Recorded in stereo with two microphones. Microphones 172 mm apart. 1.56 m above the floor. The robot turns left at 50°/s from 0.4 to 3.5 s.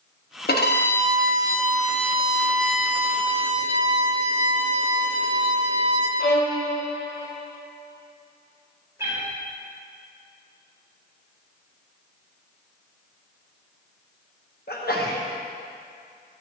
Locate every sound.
0.5 s a violin: 110° left, 0.9 m; by 6.1 s 40° right, 0.9 m
6.2 s a violin: 70° left (ahead or behind), 1.3 m
9.0 s a cat meowing: 15° right (ahead or behind), 3 m
14.7 s a sneeze: 65° left (ahead or behind), 1.3 m